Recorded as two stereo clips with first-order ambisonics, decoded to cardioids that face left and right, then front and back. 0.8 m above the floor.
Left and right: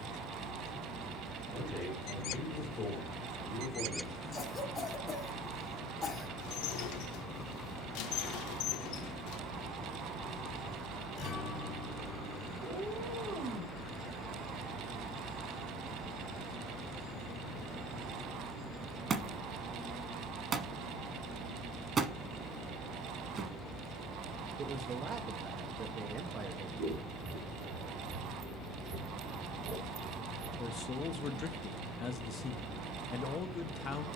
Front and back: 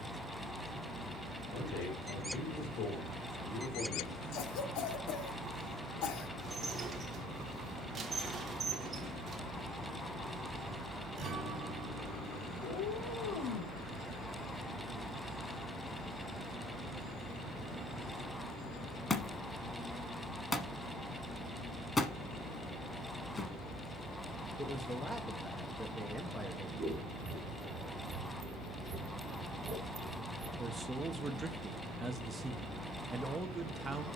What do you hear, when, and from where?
1.5 s a man speaking: 20° left, 4 m; by 4.2 s 40° left, 2.5 m
4.3 s a cough: 20° left, 1.4 m
6.4 s dishes clattering: 110° left, 1.1 m
11.2 s a guitar: 125° left, 2.5 m
12.6 s a cat meowing: 15° right, 3 m
19.1 s a thud: 60° right, 0.7 m
24.6 s a man speaking: 80° right, 0.9 m
26.8 s scissors: 125° right, 1.5 m
30.6 s a man speaking: 110° left, 0.8 m